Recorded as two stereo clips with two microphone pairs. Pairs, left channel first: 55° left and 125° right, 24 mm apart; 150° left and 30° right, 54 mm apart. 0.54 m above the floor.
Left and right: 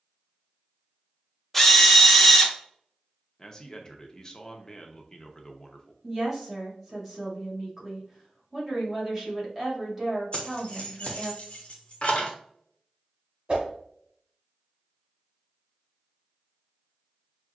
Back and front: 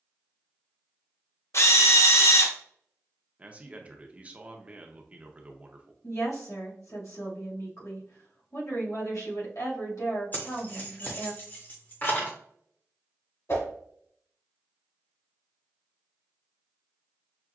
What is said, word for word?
As he entered it, he saw a man looking over the wonderful. Yes, sir, said Sylvia meekly, wondering whether she would ever dare tell him her errand.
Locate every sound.
1.5 s a drill: 140° left, 0.7 m
3.4 s a man speaking: 5° left, 0.7 m
6.0 s a woman speaking: 155° left, 2 m
10.3 s keys jangling: 100° left, 1.1 m
13.5 s a whoosh: straight behind, 1.6 m